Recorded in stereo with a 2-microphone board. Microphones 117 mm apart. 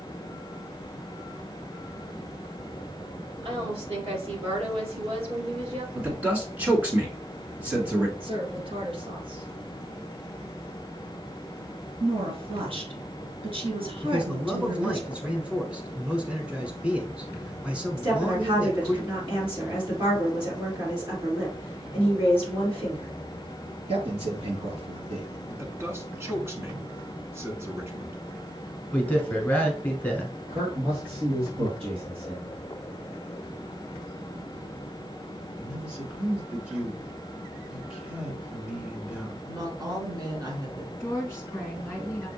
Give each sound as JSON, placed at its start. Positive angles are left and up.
{"t": 3.4, "sound": "a woman speaking", "side_deg": -50, "distance_m": 3.0}
{"t": 5.9, "sound": "a man speaking", "side_deg": -15, "distance_m": 1.8}
{"t": 8.2, "sound": "a woman speaking", "side_deg": -50, "distance_m": 2.5}
{"t": 12.0, "sound": "a woman speaking", "side_deg": -50, "distance_m": 1.9}
{"t": 14.0, "sound": "a man speaking", "side_deg": -10, "distance_m": 1.2}
{"t": 18.0, "sound": "a woman speaking", "side_deg": -35, "distance_m": 2.5}
{"t": 23.9, "sound": "a man speaking", "side_deg": -60, "distance_m": 3.0}
{"t": 25.5, "sound": "a man speaking", "side_deg": -20, "distance_m": 1.1}
{"t": 28.9, "sound": "a man speaking", "side_deg": 10, "distance_m": 1.2}
{"t": 30.5, "sound": "a man speaking", "side_deg": -50, "distance_m": 2.5}
{"t": 35.6, "sound": "a man speaking", "side_deg": -10, "distance_m": 1.8}
{"t": 39.5, "sound": "a woman speaking", "side_deg": -35, "distance_m": 1.7}
{"t": 41.0, "sound": "a woman speaking", "side_deg": 25, "distance_m": 1.6}